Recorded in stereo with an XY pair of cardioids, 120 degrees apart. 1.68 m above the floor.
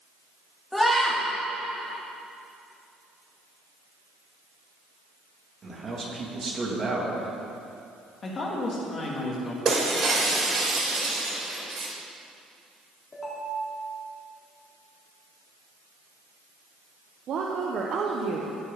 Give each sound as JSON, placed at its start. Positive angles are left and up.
{"t": 0.7, "sound": "a scream", "azimuth_deg": 5, "distance_m": 3.5}
{"t": 5.6, "sound": "a man speaking", "azimuth_deg": -35, "distance_m": 3.0}
{"t": 8.2, "sound": "a man speaking", "azimuth_deg": 35, "distance_m": 3.0}
{"t": 9.7, "sound": "breaking glass", "azimuth_deg": -40, "distance_m": 3.5}
{"t": 13.1, "sound": "a ringtone", "azimuth_deg": 35, "distance_m": 3.0}
{"t": 17.3, "sound": "a woman speaking", "azimuth_deg": -50, "distance_m": 1.1}